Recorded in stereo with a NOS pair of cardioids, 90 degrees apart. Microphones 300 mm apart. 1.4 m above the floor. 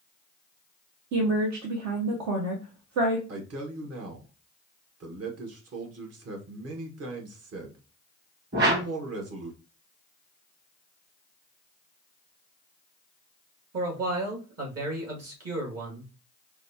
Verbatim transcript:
He emerged behind the corner, for I tell you now, the Lettish soldiers have many times said, "Be more resolute." For a while, a very obscure one.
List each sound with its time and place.
1.1 s a woman speaking: 70° right, 0.9 m
3.3 s a man speaking: 55° right, 1.3 m
8.5 s a whoosh: 35° right, 1.5 m
13.7 s a man speaking: 55° right, 2 m